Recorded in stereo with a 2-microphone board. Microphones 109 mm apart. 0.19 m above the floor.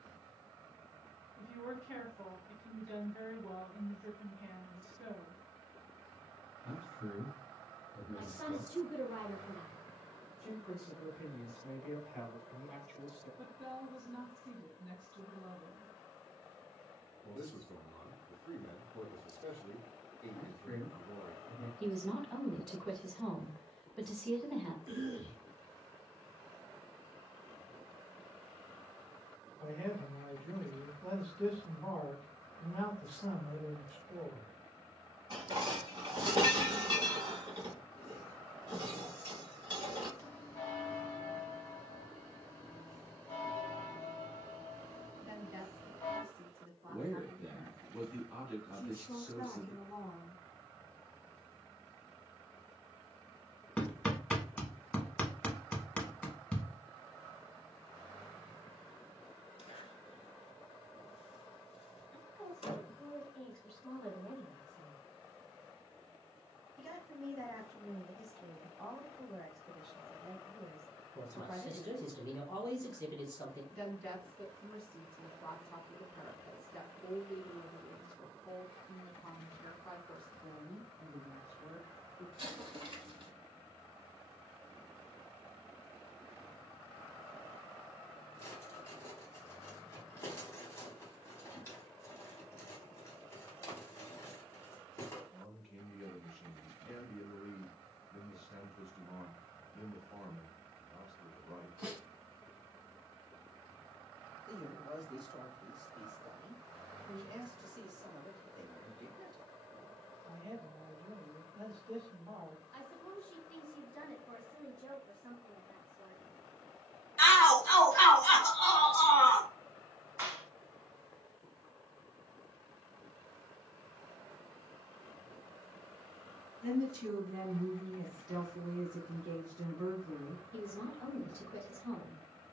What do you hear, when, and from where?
1.4 s a woman speaking: 15° left (ahead or behind), 1.2 m
6.6 s a man speaking: 30° right (ahead or behind), 1.7 m
8.1 s a woman speaking: 20° left (ahead or behind), 1.2 m
10.4 s a man speaking: centre (ahead or behind), 1.2 m
13.4 s a woman speaking: 40° right (ahead or behind), 2.0 m
17.2 s a man speaking: 15° left (ahead or behind), 1.1 m
20.4 s a man speaking: 15° left (ahead or behind), 1.1 m
21.8 s a woman speaking: 5° left (ahead or behind), 1.0 m
24.9 s a cough: 30° right (ahead or behind), 1.8 m
29.6 s a man speaking: 15° left (ahead or behind), 1.5 m
35.3 s dishes clattering: 45° right (ahead or behind), 1.1 m
40.2 s a bell: 20° left (ahead or behind), 1.1 m
45.2 s a woman speaking: 25° right (ahead or behind), 1.3 m
46.9 s a man speaking: 10° right (ahead or behind), 1.3 m
48.7 s a woman speaking: 20° left (ahead or behind), 1.5 m
53.8 s hammering: 10° left (ahead or behind), 0.7 m
59.6 s a zipper: 60° left (ahead or behind), 0.7 m
62.1 s a woman speaking: 5° left (ahead or behind), 1.2 m
66.8 s a woman speaking: centre (ahead or behind), 1.0 m
71.2 s a man speaking: 35° left (ahead or behind), 1.2 m
73.7 s a woman speaking: 10° left (ahead or behind), 1.5 m
80.4 s a woman speaking: 25° right (ahead or behind), 1.4 m
82.4 s an explosion: 55° right (ahead or behind), 1.3 m
88.4 s a drawer: 25° left (ahead or behind), 0.9 m
95.3 s a man speaking: centre (ahead or behind), 1.0 m
101.8 s a snare drum: 10° right (ahead or behind), 1.6 m
104.5 s a man speaking: 40° right (ahead or behind), 1.3 m
110.3 s a man speaking: 35° right (ahead or behind), 1.5 m
112.7 s a woman speaking: 10° left (ahead or behind), 1.4 m
117.2 s a shout: 20° left (ahead or behind), 1.1 m
120.2 s a clap: 25° right (ahead or behind), 1.6 m
126.6 s a woman speaking: 10° right (ahead or behind), 1.3 m
130.5 s a woman speaking: 20° left (ahead or behind), 1.0 m